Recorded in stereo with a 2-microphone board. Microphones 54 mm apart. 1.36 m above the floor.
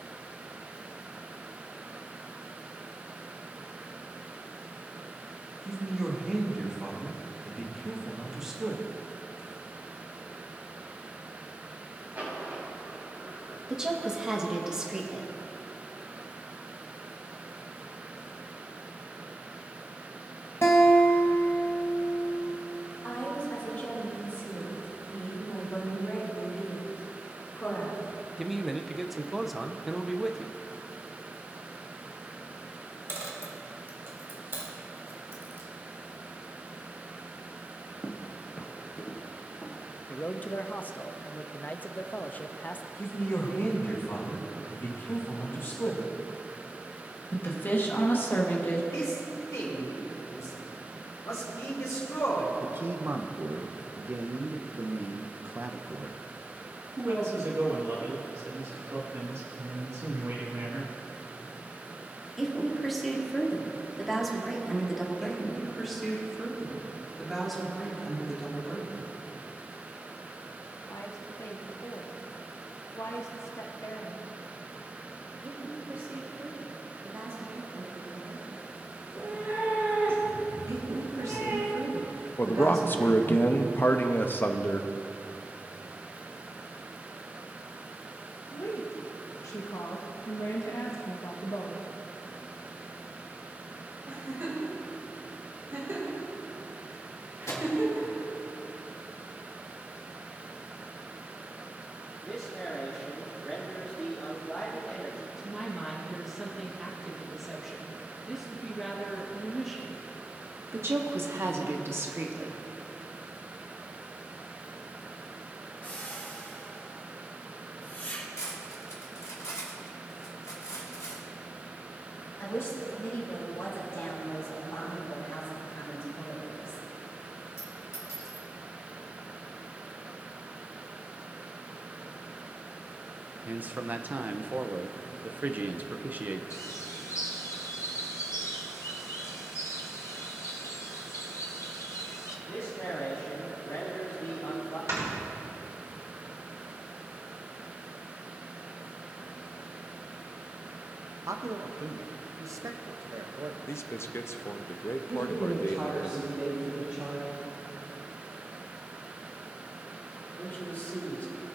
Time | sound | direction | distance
5.6 | a man speaking | 10° right (ahead or behind) | 1.7 m
12.2 | a dropped coin | 40° right (ahead or behind) | 3.5 m
13.7 | a woman speaking | 15° right (ahead or behind) | 1.4 m
20.6 | a guitar | 50° left (ahead or behind) | 1.1 m
23.0 | a woman speaking | 30° left (ahead or behind) | 2.5 m
28.4 | a man speaking | 5° right (ahead or behind) | 0.5 m
33.1 | a dropped coin | 45° right (ahead or behind) | 1.6 m
38.0 | footsteps | 20° right (ahead or behind) | 1.3 m
40.1 | a man speaking | 30° left (ahead or behind) | 0.5 m
43.0 | a man speaking | 50° left (ahead or behind) | 3 m
47.3 | a woman speaking | 40° left (ahead or behind) | 1.4 m
48.9 | a man speaking | 75° left (ahead or behind) | 3 m
52.6 | a man speaking | 40° right (ahead or behind) | 0.7 m
57.0 | a man speaking | 60° right (ahead or behind) | 1.8 m
62.4 | a woman speaking | centre (ahead or behind) | 1.4 m
65.2 | a woman speaking | centre (ahead or behind) | 2 m
70.9 | a woman speaking | 70° left (ahead or behind) | 1.2 m
75.4 | a woman speaking | 40° right (ahead or behind) | 1.4 m
79.0 | a cat meowing | 50° right (ahead or behind) | 2.0 m
80.7 | a woman speaking | 80° right | 1.5 m
82.4 | a man speaking | 40° left (ahead or behind) | 0.7 m
88.5 | a woman speaking | 75° left (ahead or behind) | 1.2 m
94.1 | a giggle | 45° right (ahead or behind) | 2.5 m
97.5 | a microwave | 65° left (ahead or behind) | 3.5 m
102.2 | a man speaking | 15° left (ahead or behind) | 1.5 m
105.4 | a woman speaking | centre (ahead or behind) | 1.2 m
110.7 | a woman speaking | 50° right (ahead or behind) | 1.1 m
115.8 | a whoosh | 35° left (ahead or behind) | 1.7 m
118.4 | cutlery clinking | 70° left (ahead or behind) | 1.7 m
122.4 | a woman speaking | 50° left (ahead or behind) | 3 m
127.6 | a clink | 65° left (ahead or behind) | 4 m
133.4 | a man speaking | 35° right (ahead or behind) | 0.5 m
136.5 | a bird | 65° left (ahead or behind) | 1.0 m
142.5 | a man speaking | 80° left | 2 m
144.9 | snoring | 65° right (ahead or behind) | 2.5 m
151.3 | a man speaking | 75° right (ahead or behind) | 0.7 m
153.7 | a man speaking | 55° left (ahead or behind) | 0.6 m
155.1 | a woman speaking | 35° right (ahead or behind) | 1.4 m
160.4 | a man speaking | 35° left (ahead or behind) | 2.0 m